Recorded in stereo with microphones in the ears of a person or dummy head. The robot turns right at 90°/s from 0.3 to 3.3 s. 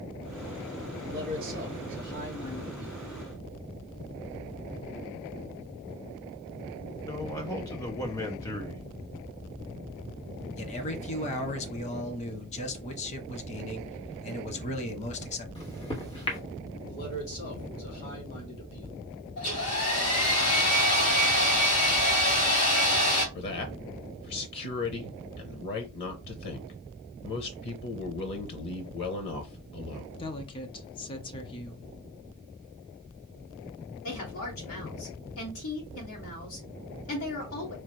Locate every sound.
1.0 s a man speaking: 80° right, 2.5 m; by 3.0 s 95° left, 2.5 m
7.0 s a man speaking: 15° left (ahead or behind), 0.7 m
10.6 s a man speaking: 35° left (ahead or behind), 0.9 m
15.6 s a microwave: 30° left (ahead or behind), 1.0 m
16.9 s a man speaking: 80° left, 3.5 m
19.4 s a hair dryer: 60° left (ahead or behind), 2.5 m
23.4 s a man speaking: 55° left (ahead or behind), 0.8 m
30.1 s a woman speaking: 20° left (ahead or behind), 0.5 m
34.0 s a woman speaking: 65° left (ahead or behind), 2.0 m